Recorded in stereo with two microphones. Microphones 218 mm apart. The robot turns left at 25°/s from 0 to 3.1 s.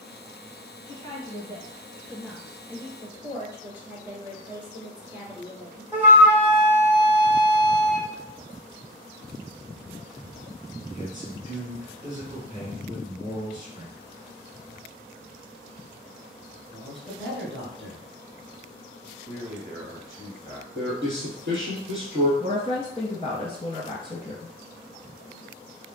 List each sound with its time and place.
0.8 s a woman speaking: 20° left (ahead or behind), 1.6 m; by 2.9 s 5° right (ahead or behind), 1.6 m
3.0 s a woman speaking: 10° right (ahead or behind), 1.6 m; by 5.8 s 5° right (ahead or behind), 1.6 m
5.9 s a flute: 5° right (ahead or behind), 0.9 m
10.8 s a man speaking: 20° right (ahead or behind), 1.8 m
16.7 s a man speaking: centre (ahead or behind), 1.2 m
19.2 s a man speaking: 15° left (ahead or behind), 1.7 m
20.8 s a man speaking: 55° right (ahead or behind), 1.9 m
22.4 s a woman speaking: 30° left (ahead or behind), 1.2 m